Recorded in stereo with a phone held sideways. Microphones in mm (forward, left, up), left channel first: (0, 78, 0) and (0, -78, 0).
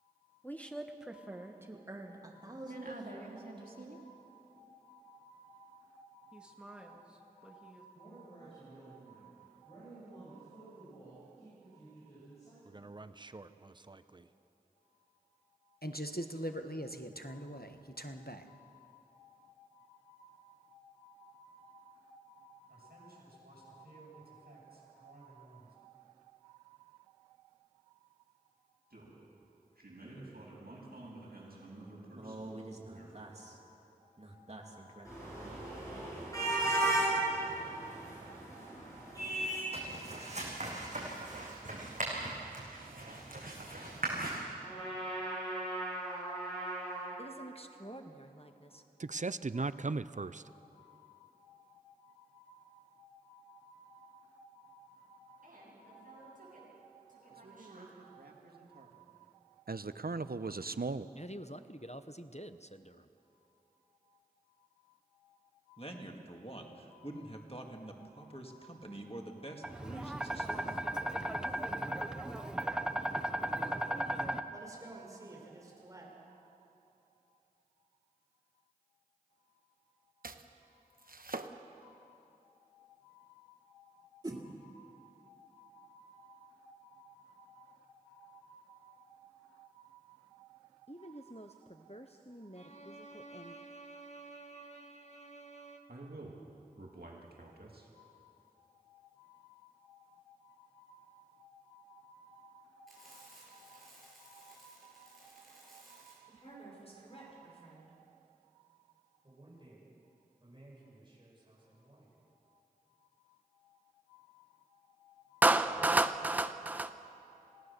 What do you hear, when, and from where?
0.4 s a woman speaking: 15° left (ahead or behind), 1.2 m; by 3.6 s 30° right (ahead or behind), 3.5 m
2.6 s a woman speaking: 65° right (ahead or behind), 3 m
6.3 s a woman speaking: 5° right (ahead or behind), 2.0 m
8.0 s a woman speaking: 40° left (ahead or behind), 9 m
12.7 s a man speaking: 30° right (ahead or behind), 0.6 m
15.8 s a man speaking: 80° left, 1.1 m
22.7 s a man speaking: 90° right, 9.5 m
28.9 s a man speaking: 80° right, 9 m
32.2 s a man speaking: 45° right (ahead or behind), 2.5 m
35.0 s a car horn: 20° left (ahead or behind), 8.5 m
39.7 s footsteps: 40° right (ahead or behind), 5 m; by 44.4 s 70° right (ahead or behind), 6.5 m
44.6 s a trumpet: 30° left (ahead or behind), 7.5 m
47.2 s a woman speaking: 40° left (ahead or behind), 1.3 m
49.0 s a man speaking: 50° right (ahead or behind), 0.5 m
55.4 s a woman speaking: 60° right (ahead or behind), 9 m
57.3 s a man speaking: 80° right, 2.5 m
59.7 s a man speaking: 75° right (ahead or behind), 0.6 m
61.1 s a man speaking: 45° left (ahead or behind), 0.6 m
65.8 s a man speaking: 40° left (ahead or behind), 1.9 m
69.6 s tapping: 5° right (ahead or behind), 0.8 m
74.5 s a man speaking: 20° right (ahead or behind), 5 m
80.2 s chopping: 65° right (ahead or behind), 0.9 m
84.2 s a whoosh: 25° right (ahead or behind), 2 m
90.9 s a woman speaking: 40° left (ahead or behind), 0.8 m
92.5 s a violin: 45° left (ahead or behind), 1.4 m
95.9 s a man speaking: 85° right, 2.5 m
102.9 s frying: centre (ahead or behind), 7 m
106.3 s a woman speaking: 40° left (ahead or behind), 5.5 m
109.2 s a man speaking: 30° right (ahead or behind), 8 m
115.4 s a clap: 10° right (ahead or behind), 0.6 m